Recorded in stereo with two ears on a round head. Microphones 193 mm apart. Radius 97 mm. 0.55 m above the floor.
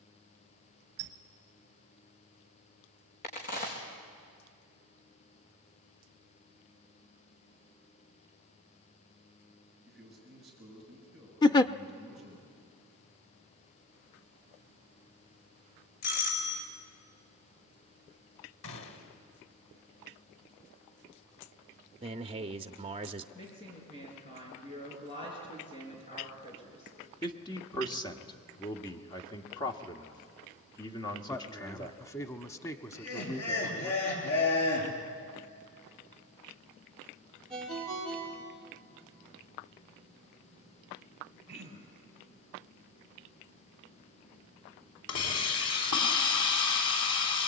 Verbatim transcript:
In Haze, Mars is Mixing the Pantheon, we are obliged to examine our prejudices. fifty percent will be, I think, profit enough, even on such but, a transaction. A fatal mistake was a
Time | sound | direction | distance
1.0 | a squeak | 75° right (ahead or behind) | 1.3 m
3.2 | a crack | 40° left (ahead or behind) | 6.5 m
9.9 | a man speaking | centre (ahead or behind) | 8.5 m
11.4 | a giggle | 20° left (ahead or behind) | 0.5 m
16.0 | a doorbell | 45° left (ahead or behind) | 4 m
18.6 | a gunshot | 70° left (ahead or behind) | 2.5 m
22.0 | a man speaking | 25° right (ahead or behind) | 0.8 m
23.4 | a woman speaking | 30° left (ahead or behind) | 8.5 m
27.2 | a man speaking | 20° left (ahead or behind) | 1.4 m
31.3 | a man speaking | 15° left (ahead or behind) | 1.0 m
32.9 | laughter | 70° left (ahead or behind) | 8.5 m
37.5 | a ringtone | 5° left (ahead or behind) | 6 m
41.5 | throat clearing | 50° right (ahead or behind) | 4 m
45.1 | a hiss | 80° left | 4.5 m